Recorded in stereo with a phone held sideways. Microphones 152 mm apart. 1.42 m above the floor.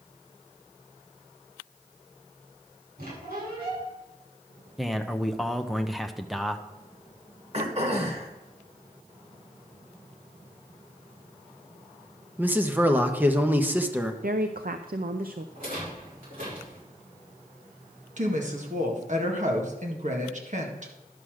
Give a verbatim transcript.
Dan, are we all going to have to die? Missus Verloc, his only sister... Barry clapped him on the shoulder. To Missus Wolfe at her house in Greenwich, Kent.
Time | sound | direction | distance
3.0 | a squeak | 80° right | 7 m
4.8 | a man speaking | centre (ahead or behind) | 0.7 m
7.5 | throat clearing | 45° right (ahead or behind) | 1.5 m
12.4 | a man speaking | 10° right (ahead or behind) | 1.1 m
14.2 | a woman speaking | 75° right (ahead or behind) | 0.6 m
15.6 | a rattle | 65° right (ahead or behind) | 5 m
18.2 | a woman speaking | 55° right (ahead or behind) | 1.9 m